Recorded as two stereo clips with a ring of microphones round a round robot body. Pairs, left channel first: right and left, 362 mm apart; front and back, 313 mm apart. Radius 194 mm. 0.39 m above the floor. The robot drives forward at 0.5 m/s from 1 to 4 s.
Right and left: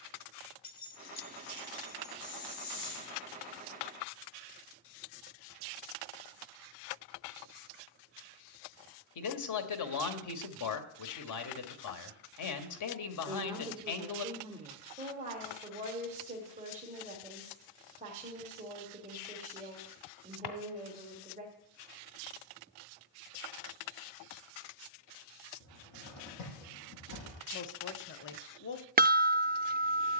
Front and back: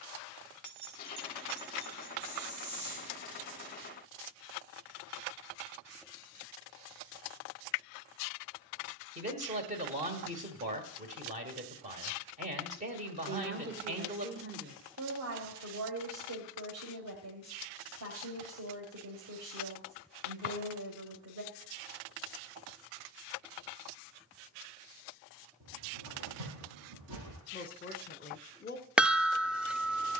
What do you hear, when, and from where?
0.6 s keys jangling: 155° right, 2 m; by 2.1 s 160° right, 2.5 m
2.2 s a hiss: 105° right, 8.5 m; by 3.1 s 110° right, 8.5 m
9.2 s a man speaking: 115° right, 1.8 m
13.3 s a woman speaking: 160° left, 2.0 m
15.0 s a woman speaking: 155° left, 2.5 m
20.4 s a drawer: 65° right, 1.8 m
25.6 s a cupboard door: 135° right, 7.5 m
27.5 s a woman speaking: 50° right, 1.2 m
29.0 s a chime: 95° left, 0.6 m